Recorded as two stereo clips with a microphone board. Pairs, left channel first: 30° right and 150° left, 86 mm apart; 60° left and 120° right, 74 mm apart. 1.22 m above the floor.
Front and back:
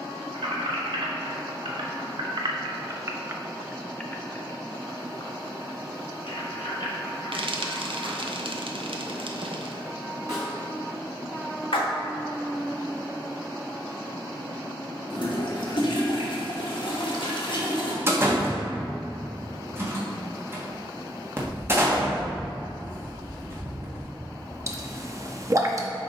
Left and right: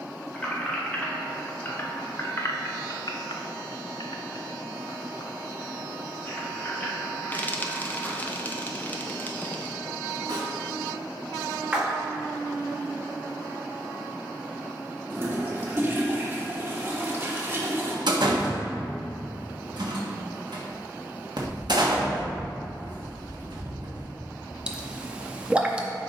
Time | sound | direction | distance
0.3 | keys jangling | 140° left | 1.8 m
7.3 | frying | 130° left | 0.7 m
10.3 | a snare drum | 155° right | 3 m
11.7 | a splash | 45° right | 1.4 m
15.1 | a toilet flushing | 55° right | 1.4 m
18.1 | a door slam | 145° right | 1.5 m
24.7 | a pop | 175° left | 0.7 m